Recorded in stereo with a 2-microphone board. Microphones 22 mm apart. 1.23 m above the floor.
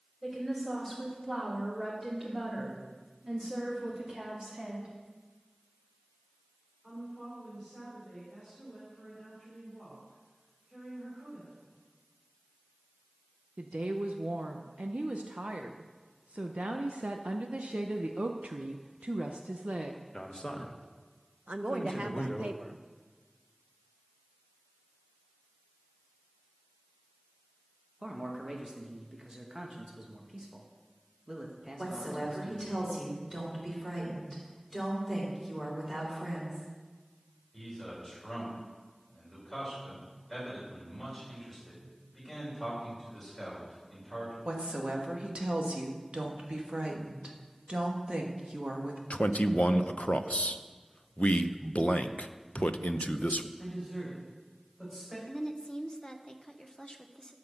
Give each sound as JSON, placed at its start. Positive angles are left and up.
{"t": 0.2, "sound": "a woman speaking", "side_deg": -15, "distance_m": 4.0}
{"t": 6.8, "sound": "a woman speaking", "side_deg": -5, "distance_m": 4.5}
{"t": 13.6, "sound": "a woman speaking", "side_deg": -80, "distance_m": 0.6}
{"t": 20.1, "sound": "a man speaking", "side_deg": 45, "distance_m": 1.2}
{"t": 21.5, "sound": "a woman speaking", "side_deg": -60, "distance_m": 0.8}
{"t": 28.0, "sound": "a man speaking", "side_deg": -45, "distance_m": 1.1}
{"t": 31.8, "sound": "a woman speaking", "side_deg": -25, "distance_m": 3.5}
{"t": 37.5, "sound": "a man speaking", "side_deg": 10, "distance_m": 5.5}
{"t": 44.5, "sound": "a woman speaking", "side_deg": -55, "distance_m": 1.4}
{"t": 49.1, "sound": "a man speaking", "side_deg": 80, "distance_m": 0.5}
{"t": 53.6, "sound": "a man speaking", "side_deg": -5, "distance_m": 6.0}
{"t": 55.3, "sound": "a woman speaking", "side_deg": 40, "distance_m": 0.8}